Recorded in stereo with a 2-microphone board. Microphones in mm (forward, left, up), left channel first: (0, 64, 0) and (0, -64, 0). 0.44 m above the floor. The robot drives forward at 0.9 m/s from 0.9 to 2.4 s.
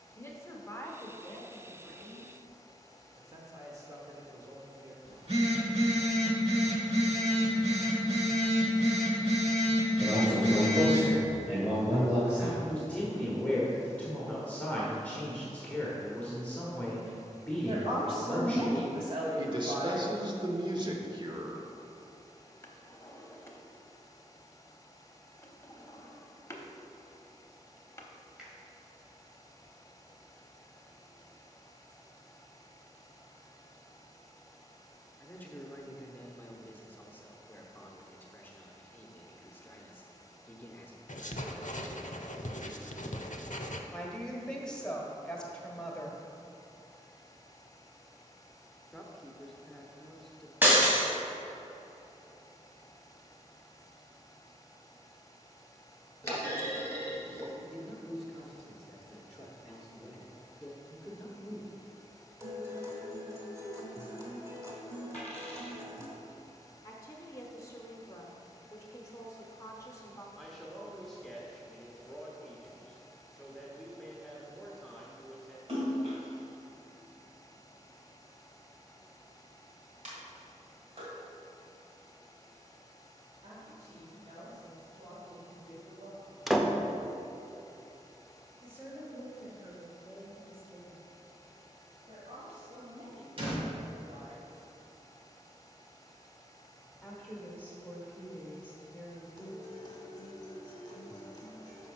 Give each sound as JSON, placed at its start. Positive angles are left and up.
{"t": 0.2, "sound": "a woman speaking", "side_deg": 20, "distance_m": 0.9}
{"t": 3.1, "sound": "a man speaking", "side_deg": -25, "distance_m": 1.1}
{"t": 5.0, "sound": "a phone buzzing", "side_deg": -55, "distance_m": 1.2}
{"t": 10.0, "sound": "a man speaking", "side_deg": -10, "distance_m": 1.7}
{"t": 12.6, "sound": "a man speaking", "side_deg": 10, "distance_m": 1.1}
{"t": 17.7, "sound": "a woman speaking", "side_deg": -50, "distance_m": 1.7}
{"t": 19.4, "sound": "a man speaking", "side_deg": -35, "distance_m": 0.9}
{"t": 22.6, "sound": "a drawer", "side_deg": 25, "distance_m": 0.8}
{"t": 28.4, "sound": "a finger snap", "side_deg": -5, "distance_m": 2.0}
{"t": 35.2, "sound": "a man speaking", "side_deg": 15, "distance_m": 0.9}
{"t": 41.1, "sound": "writing", "side_deg": 80, "distance_m": 0.6}
{"t": 43.9, "sound": "a woman speaking", "side_deg": 5, "distance_m": 1.4}
{"t": 48.9, "sound": "a woman speaking", "side_deg": 5, "distance_m": 0.8}
{"t": 50.6, "sound": "breaking glass", "side_deg": -15, "distance_m": 1.8}
{"t": 56.2, "sound": "a clunk", "side_deg": 20, "distance_m": 2.0}
{"t": 57.6, "sound": "a man speaking", "side_deg": 0, "distance_m": 0.9}
{"t": 62.4, "sound": "a guitar", "side_deg": -25, "distance_m": 1.3}
{"t": 65.1, "sound": "a dropped coin", "side_deg": 10, "distance_m": 1.9}
{"t": 66.8, "sound": "a woman speaking", "side_deg": 25, "distance_m": 0.9}
{"t": 70.3, "sound": "a man speaking", "side_deg": 0, "distance_m": 0.8}
{"t": 75.7, "sound": "a splash", "side_deg": -55, "distance_m": 1.9}
{"t": 80.0, "sound": "a ringtone", "side_deg": -70, "distance_m": 2.0}
{"t": 83.4, "sound": "a woman speaking", "side_deg": -50, "distance_m": 1.8}
{"t": 86.5, "sound": "a door slam", "side_deg": 0, "distance_m": 0.6}
{"t": 88.6, "sound": "a woman speaking", "side_deg": -15, "distance_m": 1.5}
{"t": 92.1, "sound": "a woman speaking", "side_deg": -60, "distance_m": 2.5}
{"t": 93.4, "sound": "a door slam", "side_deg": -50, "distance_m": 2.0}
{"t": 97.0, "sound": "a woman speaking", "side_deg": 15, "distance_m": 1.5}
{"t": 99.4, "sound": "a guitar", "side_deg": 35, "distance_m": 1.4}